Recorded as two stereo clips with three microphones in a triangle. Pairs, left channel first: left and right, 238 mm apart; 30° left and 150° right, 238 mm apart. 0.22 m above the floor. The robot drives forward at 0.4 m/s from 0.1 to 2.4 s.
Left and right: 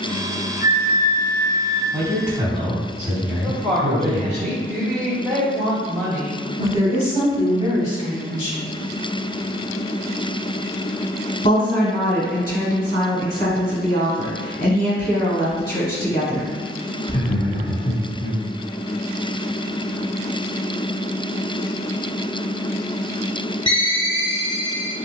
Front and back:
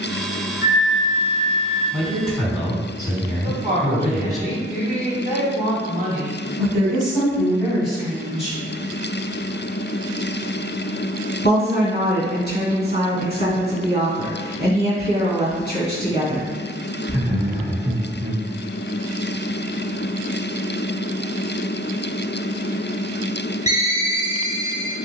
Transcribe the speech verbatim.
I didn't. Hello, still The here. Who farmers are you? asking, do they, they want money? But there is something very strange, monsieur. Balthazar nodded and turned in silent acceptance of the offer, and he and Piero left the church together.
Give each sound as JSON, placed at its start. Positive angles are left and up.
{"t": 0.6, "sound": "a flute", "azimuth_deg": 60, "distance_m": 1.8}
{"t": 1.9, "sound": "a man speaking", "azimuth_deg": -170, "distance_m": 2.0}
{"t": 3.4, "sound": "a woman speaking", "azimuth_deg": 175, "distance_m": 1.7}
{"t": 6.6, "sound": "a woman speaking", "azimuth_deg": 125, "distance_m": 1.8}
{"t": 11.4, "sound": "a woman speaking", "azimuth_deg": 60, "distance_m": 1.9}
{"t": 17.1, "sound": "laughter", "azimuth_deg": 150, "distance_m": 1.7}
{"t": 23.7, "sound": "a ringtone", "azimuth_deg": 145, "distance_m": 0.7}